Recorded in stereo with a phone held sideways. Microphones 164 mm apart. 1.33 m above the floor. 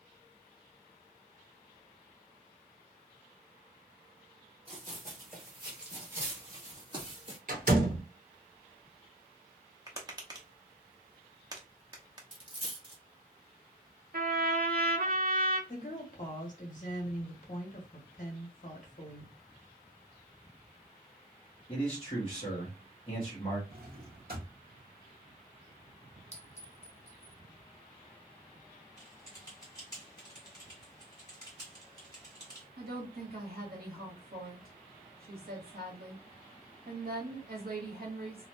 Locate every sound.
4.7 s running footsteps: 5° left (ahead or behind), 1.8 m; by 7.4 s 35° right (ahead or behind), 1.5 m
7.5 s a door slam: 55° right (ahead or behind), 0.9 m
9.9 s tapping: 25° right (ahead or behind), 0.8 m
12.3 s a dropped coin: 35° left (ahead or behind), 1.2 m
14.1 s a trumpet: 65° right (ahead or behind), 0.9 m
15.7 s a woman speaking: 50° left (ahead or behind), 1.4 m
21.7 s a man speaking: 35° left (ahead or behind), 1.0 m
23.7 s a drawer: 70° right (ahead or behind), 1.1 m
26.3 s a clink: 45° left (ahead or behind), 0.7 m
29.0 s typing on a keyboard: 20° left (ahead or behind), 1.8 m
32.8 s a woman speaking: 75° right (ahead or behind), 1.1 m